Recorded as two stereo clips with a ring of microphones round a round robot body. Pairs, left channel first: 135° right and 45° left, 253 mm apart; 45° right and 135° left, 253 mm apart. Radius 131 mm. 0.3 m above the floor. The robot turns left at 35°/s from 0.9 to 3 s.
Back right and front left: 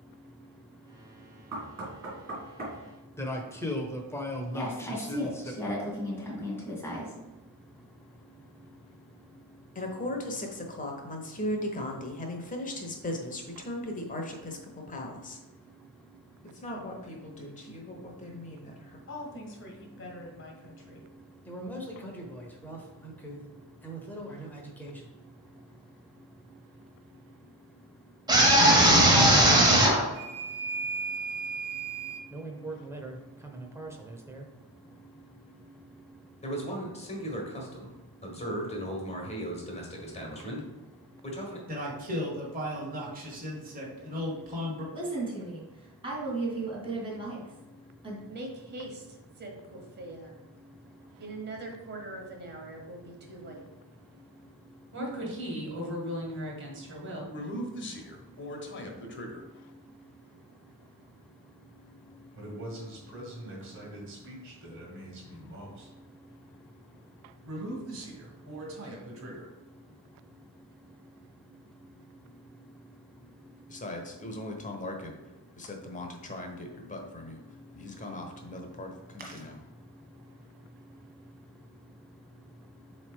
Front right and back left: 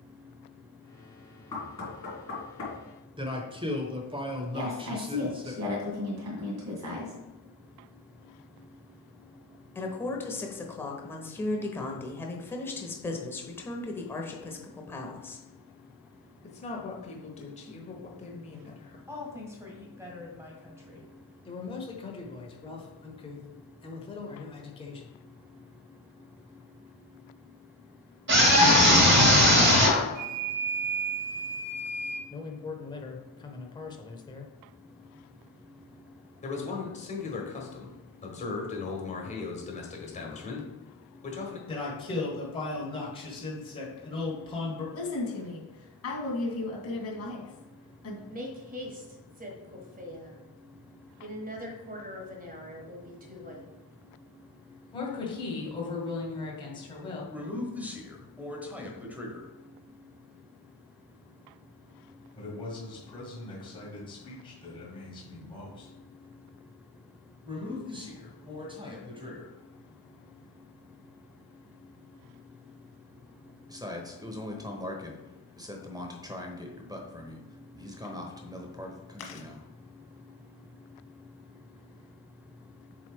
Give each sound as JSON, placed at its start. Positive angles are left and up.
{"t": 1.5, "sound": "knocking", "azimuth_deg": 30, "distance_m": 3.0}
{"t": 3.2, "sound": "a man speaking", "azimuth_deg": 165, "distance_m": 1.0}
{"t": 4.5, "sound": "a woman speaking", "azimuth_deg": 145, "distance_m": 2.5}
{"t": 9.8, "sound": "a woman speaking", "azimuth_deg": -120, "distance_m": 1.1}
{"t": 16.4, "sound": "a woman speaking", "azimuth_deg": -90, "distance_m": 1.0}
{"t": 19.1, "sound": "a woman speaking", "azimuth_deg": -150, "distance_m": 1.8}
{"t": 21.4, "sound": "a man speaking", "azimuth_deg": -65, "distance_m": 1.3}
{"t": 28.3, "sound": "a scream", "azimuth_deg": 115, "distance_m": 2.0}
{"t": 30.1, "sound": "a flute", "azimuth_deg": 90, "distance_m": 0.9}
{"t": 32.3, "sound": "a man speaking", "azimuth_deg": -15, "distance_m": 0.9}
{"t": 36.4, "sound": "a man speaking", "azimuth_deg": -90, "distance_m": 1.7}
{"t": 41.7, "sound": "a man speaking", "azimuth_deg": 15, "distance_m": 1.8}
{"t": 44.9, "sound": "a woman speaking", "azimuth_deg": -25, "distance_m": 3.0}
{"t": 48.3, "sound": "a woman speaking", "azimuth_deg": 85, "distance_m": 1.4}
{"t": 54.9, "sound": "a woman speaking", "azimuth_deg": 20, "distance_m": 2.0}
{"t": 57.3, "sound": "a man speaking", "azimuth_deg": -145, "distance_m": 1.3}
{"t": 62.3, "sound": "a man speaking", "azimuth_deg": 20, "distance_m": 2.0}
{"t": 67.5, "sound": "a man speaking", "azimuth_deg": 65, "distance_m": 1.8}
{"t": 73.7, "sound": "a man speaking", "azimuth_deg": -160, "distance_m": 1.0}
{"t": 79.2, "sound": "chewing", "azimuth_deg": -10, "distance_m": 1.2}